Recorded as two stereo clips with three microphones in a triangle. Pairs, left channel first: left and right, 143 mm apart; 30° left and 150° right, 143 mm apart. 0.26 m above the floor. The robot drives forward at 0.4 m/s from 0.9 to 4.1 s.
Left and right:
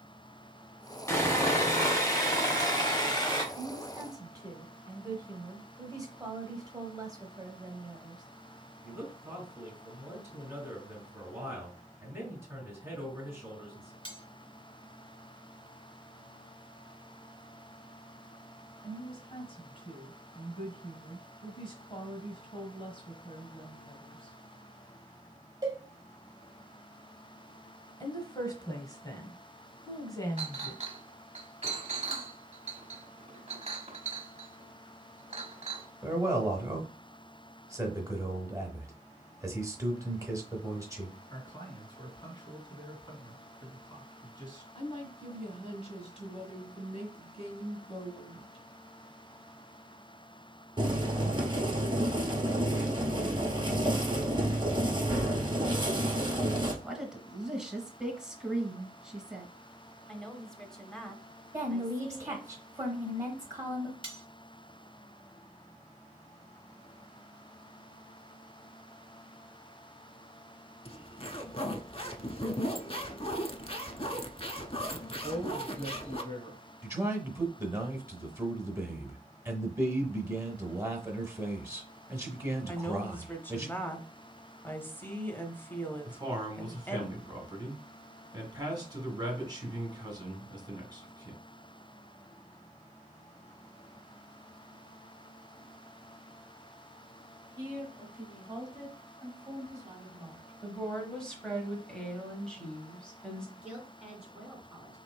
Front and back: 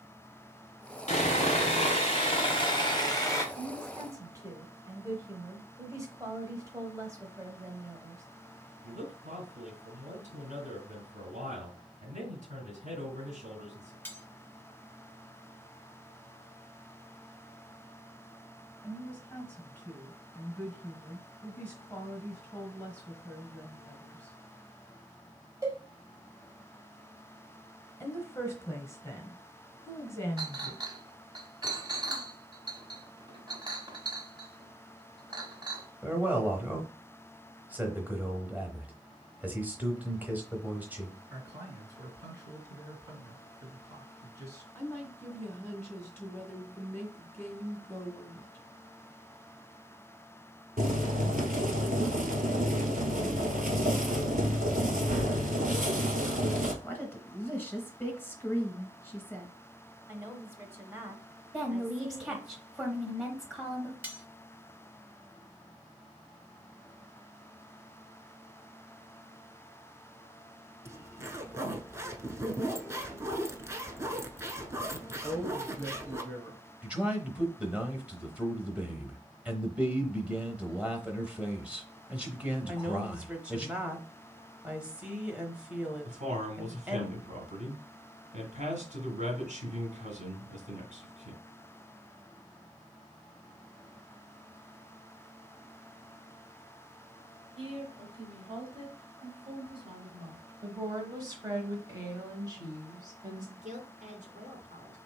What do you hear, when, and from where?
1.1 s sawing: 25° left, 1.4 m; by 3.5 s 80° left, 1.0 m
3.5 s a woman speaking: 85° right, 1.0 m; by 8.2 s 110° right, 1.0 m
8.8 s a man speaking: 155° right, 2.5 m
14.1 s cutlery clinking: 95° left, 0.7 m
18.8 s a woman speaking: 100° left, 1.6 m
25.6 s a cowbell: 110° right, 1.6 m
28.0 s a woman speaking: 75° left, 1.1 m
30.4 s a clink: 100° right, 0.9 m
36.0 s a man speaking: 90° right, 1.0 m
41.3 s a man speaking: 150° left, 3 m
44.8 s a woman speaking: 95° left, 1.8 m
50.8 s boiling: 145° right, 1.3 m
56.8 s a woman speaking: 15° right, 0.9 m
60.1 s a woman speaking: 170° left, 0.9 m
61.5 s a woman speaking: 65° right, 1.0 m
64.0 s cutlery clinking: 80° right, 0.7 m
70.8 s a zipper: 140° left, 0.5 m
75.2 s a man speaking: 100° left, 2 m
76.8 s a man speaking: 85° right, 0.9 m
82.7 s a woman speaking: 145° left, 1.0 m
86.0 s a man speaking: 145° right, 1.8 m
97.6 s a woman speaking: 140° right, 1.9 m
100.6 s a woman speaking: 175° left, 1.2 m
103.6 s a woman speaking: 170° right, 2.5 m